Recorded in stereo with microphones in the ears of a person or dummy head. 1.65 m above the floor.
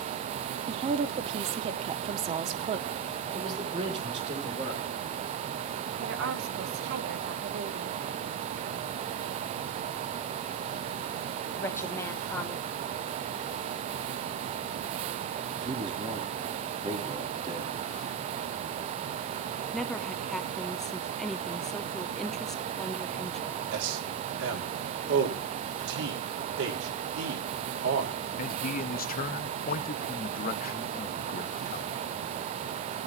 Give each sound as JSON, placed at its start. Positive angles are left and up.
{"t": 0.7, "sound": "a woman speaking", "side_deg": -40, "distance_m": 0.8}
{"t": 3.3, "sound": "a man speaking", "side_deg": -35, "distance_m": 7.5}
{"t": 6.0, "sound": "a woman speaking", "side_deg": -70, "distance_m": 2.0}
{"t": 11.6, "sound": "a woman speaking", "side_deg": 10, "distance_m": 0.8}
{"t": 15.6, "sound": "a man speaking", "side_deg": -30, "distance_m": 4.0}
{"t": 19.7, "sound": "a woman speaking", "side_deg": 0, "distance_m": 0.8}
{"t": 23.7, "sound": "a man speaking", "side_deg": -80, "distance_m": 5.0}
{"t": 28.4, "sound": "a man speaking", "side_deg": 50, "distance_m": 0.7}